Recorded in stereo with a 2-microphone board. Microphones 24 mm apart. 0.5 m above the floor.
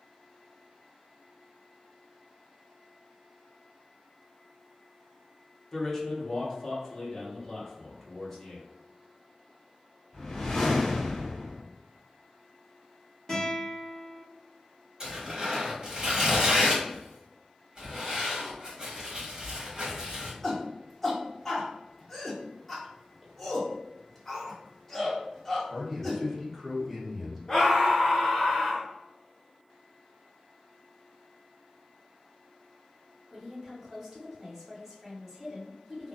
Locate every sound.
5.7 s a man speaking: 20° left (ahead or behind), 1.0 m
10.1 s a whoosh: 30° left (ahead or behind), 1.6 m
13.3 s a guitar: 25° left (ahead or behind), 1.2 m
15.0 s tearing paper: 35° right (ahead or behind), 1.5 m
20.4 s a shout: 15° left (ahead or behind), 0.7 m
25.7 s a man speaking: centre (ahead or behind), 0.9 m
27.5 s a scream: 35° left (ahead or behind), 1.1 m
33.3 s a woman speaking: 10° right (ahead or behind), 1.4 m